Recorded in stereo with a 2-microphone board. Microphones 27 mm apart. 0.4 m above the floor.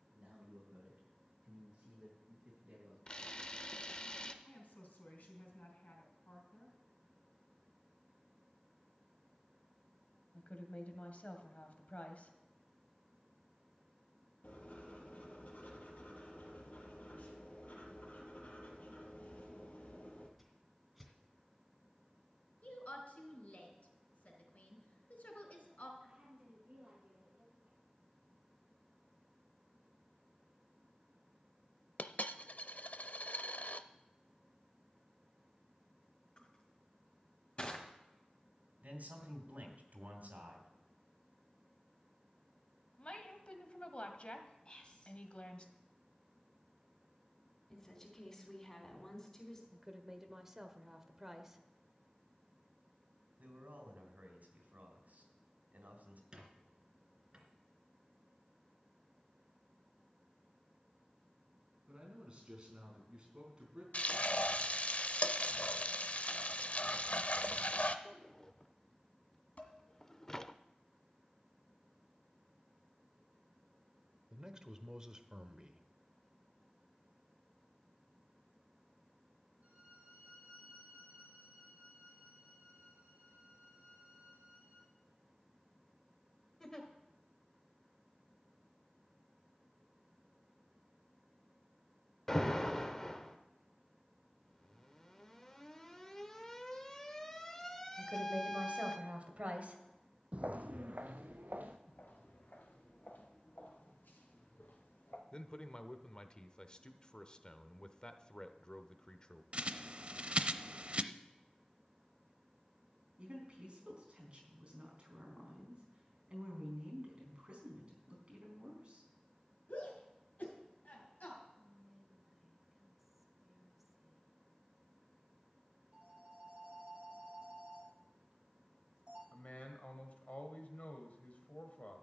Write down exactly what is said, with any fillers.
Now you have heard it. Can you see that if there was... I am so sorry she has not had a partner. I could have made it myself for half the price. You are too late, said the Queen. The trouble is off. I hadn't any real idea that it wasn't. Then something blinked to one side. Might have been from a blackjack. Yes. And he glanced. In such a case, we have at once to... Res I could have made it myself for half the price. We were all in a hurry to see frogs, and often... But I noticed just now that you spoke to Brit... The next was Moses Firmby. I could have made it myself for half the price. Then, putting my whip in my teeth, I stooped for a stone, and with that threat drove the creature away. Even peaceful detention was not to our minds, and when we named it imprisonment, it looked even worse. A man almost always knows his forefathers.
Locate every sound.
0.1 s a man speaking: 40° right (ahead or behind), 8.5 m; by 3.0 s 30° right (ahead or behind), 6.5 m
3.1 s a camera shutter: 35° left (ahead or behind), 1.0 m
4.4 s a woman speaking: 70° left (ahead or behind), 4.5 m
10.3 s a woman speaking: 60° left (ahead or behind), 1.9 m
14.4 s writing: 65° left (ahead or behind), 3 m
20.4 s a whoosh: 5° left (ahead or behind), 3 m
22.6 s a woman speaking: 60° left (ahead or behind), 3.5 m
26.0 s a woman speaking: 55° right (ahead or behind), 8 m
32.0 s a dropped coin: 65° left (ahead or behind), 0.6 m
36.4 s crushing: 40° left (ahead or behind), 2.5 m
38.8 s a man speaking: 60° right (ahead or behind), 3 m
43.0 s a woman speaking: 40° left (ahead or behind), 1.8 m
44.6 s whispering: 30° left (ahead or behind), 3 m
47.7 s a woman speaking: 20° left (ahead or behind), 4 m
49.7 s a woman speaking: 15° right (ahead or behind), 1.4 m
53.4 s a man speaking: 70° right (ahead or behind), 3.5 m
56.3 s a squeak: 35° right (ahead or behind), 2.5 m
61.9 s a man speaking: 35° right (ahead or behind), 3.5 m
63.9 s frying: 60° left (ahead or behind), 0.7 m
68.0 s a drawer: 20° left (ahead or behind), 0.5 m
69.6 s dishes clattering: 50° left (ahead or behind), 1.9 m
74.3 s a man speaking: 20° right (ahead or behind), 1.0 m
79.6 s a violin: 70° right (ahead or behind), 3.5 m
86.6 s a giggle: 20° left (ahead or behind), 1.9 m
92.3 s an alarm: 15° left (ahead or behind), 1.1 m
98.0 s a woman speaking: 55° right (ahead or behind), 2 m
100.3 s footsteps: 45° right (ahead or behind), 0.6 m; by 101.8 s 80° right, 2.5 m
101.9 s footsteps: 75° left (ahead or behind), 4.5 m; by 105.2 s 80° left, 3 m
105.3 s a man speaking: 30° left (ahead or behind), 0.9 m
109.5 s a bird: 50° right (ahead or behind), 0.6 m
113.2 s a woman speaking: 40° right (ahead or behind), 4.5 m
119.7 s a shout: 65° left (ahead or behind), 3 m
121.5 s whispering: centre (ahead or behind), 1.9 m
125.9 s a phone ringing: 40° right (ahead or behind), 8 m
129.3 s a man speaking: 55° left (ahead or behind), 1.7 m